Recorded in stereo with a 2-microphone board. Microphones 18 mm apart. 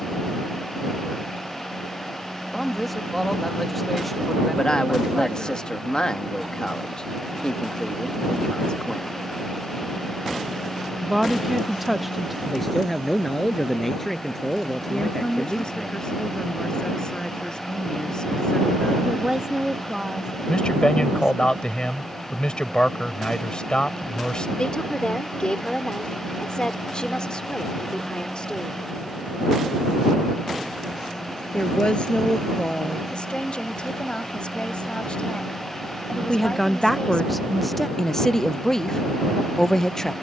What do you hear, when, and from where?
2.5 s a man speaking: 10° left (ahead or behind)
4.6 s a woman speaking: 40° left (ahead or behind)
11.0 s a woman speaking: 10° right (ahead or behind)
12.5 s a man speaking: 15° left (ahead or behind)
14.9 s a woman speaking: 40° left (ahead or behind)
19.1 s a woman speaking: 40° right (ahead or behind)
20.5 s a man speaking: 55° left (ahead or behind)
24.6 s a woman speaking: 55° left (ahead or behind)
31.5 s a woman speaking: 70° left (ahead or behind)
33.1 s a woman speaking: 60° left (ahead or behind)
36.3 s a woman speaking: 5° left (ahead or behind)
38.0 s a woman speaking: 25° left (ahead or behind)